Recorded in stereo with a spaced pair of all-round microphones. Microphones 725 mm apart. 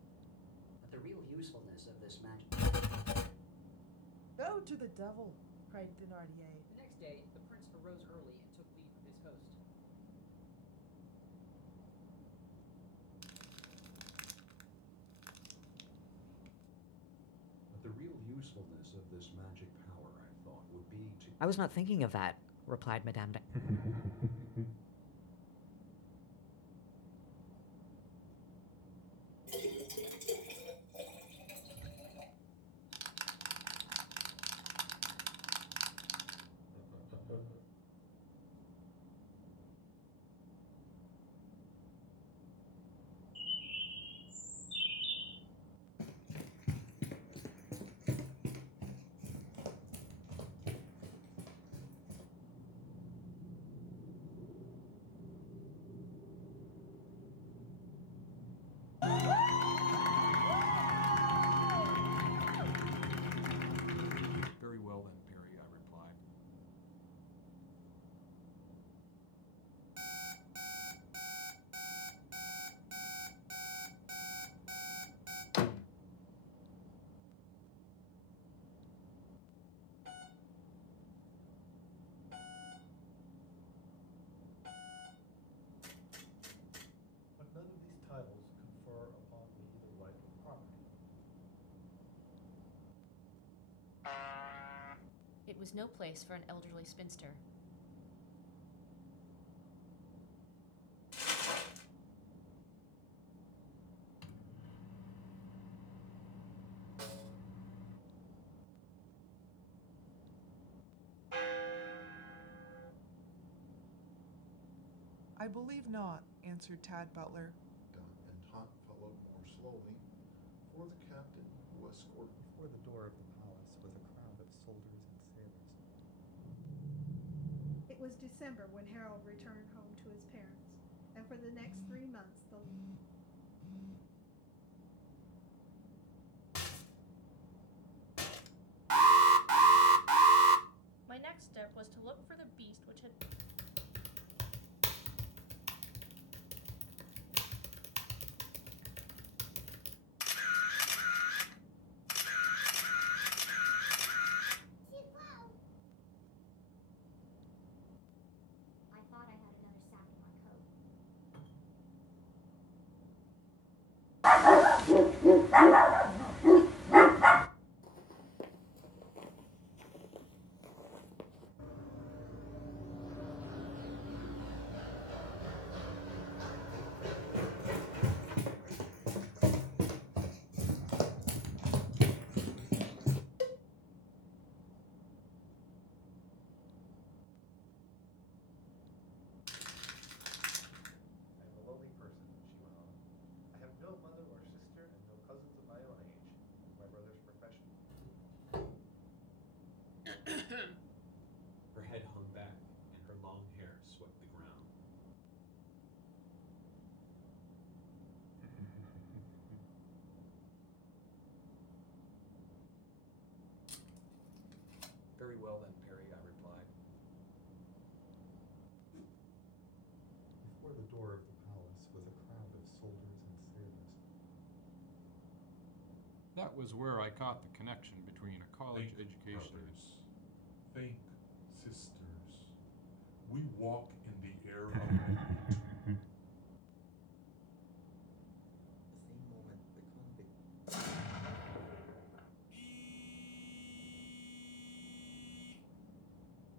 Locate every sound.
0.8 s a man speaking: 35° right (ahead or behind), 4.5 m
2.5 s writing: 25° left (ahead or behind), 0.7 m
4.4 s a woman speaking: 45° right (ahead or behind), 0.6 m
6.7 s a man speaking: 70° left (ahead or behind), 1.2 m
13.2 s crumpling: 25° right (ahead or behind), 0.6 m
17.7 s a man speaking: 20° right (ahead or behind), 3.5 m
21.4 s a man speaking: 80° left, 0.7 m
23.5 s laughter: 5° right (ahead or behind), 0.7 m
29.5 s a splash: 50° right (ahead or behind), 3.5 m
31.8 s ticking: 40° right (ahead or behind), 0.6 m
36.7 s laughter: 65° right (ahead or behind), 3 m
43.4 s a bird: 50° right (ahead or behind), 4.5 m
46.0 s running footsteps: 40° left (ahead or behind), 1.5 m; by 52.2 s 55° right (ahead or behind), 3.5 m
52.4 s breathing: 10° left (ahead or behind), 1.8 m
59.0 s a clap: 40° left (ahead or behind), 1.2 m
64.6 s a man speaking: 30° left (ahead or behind), 0.8 m
70.0 s an alarm clock: 70° right (ahead or behind), 1.9 m
75.5 s a door slam: 65° left (ahead or behind), 0.6 m
80.0 s a doorbell: 65° right (ahead or behind), 2.5 m
85.8 s a gunshot: 45° right (ahead or behind), 3.5 m
87.4 s a man speaking: 45° right (ahead or behind), 4.5 m
94.0 s a buzzer: 45° left (ahead or behind), 0.6 m
95.5 s a woman speaking: 40° left (ahead or behind), 0.8 m
101.1 s crumpling: 65° left (ahead or behind), 1.4 m
104.2 s a microwave: 35° left (ahead or behind), 0.6 m
107.0 s a snare drum: 65° right (ahead or behind), 1.0 m
111.3 s a bell: 40° right (ahead or behind), 1.6 m
115.4 s a woman speaking: 40° right (ahead or behind), 0.6 m
117.9 s a man speaking: 75° right (ahead or behind), 2.5 m
122.4 s a man speaking: 50° right (ahead or behind), 0.9 m
126.4 s breathing: 20° left (ahead or behind), 3.5 m
127.9 s a woman speaking: centre (ahead or behind), 2 m
131.6 s a phone buzzing: 25° left (ahead or behind), 0.9 m
136.6 s a rattle: 50° left (ahead or behind), 1.2 m
138.9 s an alarm: 70° right (ahead or behind), 1.2 m
141.1 s a woman speaking: 35° right (ahead or behind), 1.0 m
143.2 s typing on a keyboard: 10° right (ahead or behind), 1.1 m
150.2 s a camera shutter: 50° left (ahead or behind), 1.1 m
154.8 s a child speaking: 30° right (ahead or behind), 1.8 m
158.9 s a woman speaking: 25° left (ahead or behind), 1.8 m
161.3 s a cupboard door: 25° left (ahead or behind), 2.5 m
164.2 s a dog barking: centre (ahead or behind), 0.6 m
167.8 s footsteps: 10° left (ahead or behind), 2 m; by 171.5 s centre (ahead or behind), 1.6 m
171.6 s running footsteps: 25° left (ahead or behind), 3 m; by 178.3 s 65° right (ahead or behind), 4 m
177.3 s running footsteps: 70° right (ahead or behind), 3.5 m; by 183.2 s centre (ahead or behind), 1.4 m
183.4 s a cowbell: 35° left (ahead or behind), 1.2 m
189.5 s crumpling: 20° right (ahead or behind), 2.5 m
191.4 s a man speaking: 50° right (ahead or behind), 3 m
197.9 s a doorbell: 60° right (ahead or behind), 4 m
200.1 s throat clearing: 15° right (ahead or behind), 0.9 m
201.8 s a man speaking: 75° right (ahead or behind), 2.5 m
208.4 s laughter: 55° right (ahead or behind), 0.9 m
213.7 s tape being pulled: 30° left (ahead or behind), 2 m
215.2 s a man speaking: 65° right (ahead or behind), 1.7 m
218.9 s a whoosh: 15° left (ahead or behind), 2.5 m
220.4 s a man speaking: 30° right (ahead or behind), 4 m
226.4 s a man speaking: 30° right (ahead or behind), 0.6 m
228.7 s a man speaking: 35° left (ahead or behind), 2.5 m
234.7 s laughter: 35° right (ahead or behind), 0.6 m
238.9 s a man speaking: 15° right (ahead or behind), 3 m
240.7 s an explosion: 40° left (ahead or behind), 1.5 m
242.5 s a phone buzzing: 75° left (ahead or behind), 1.7 m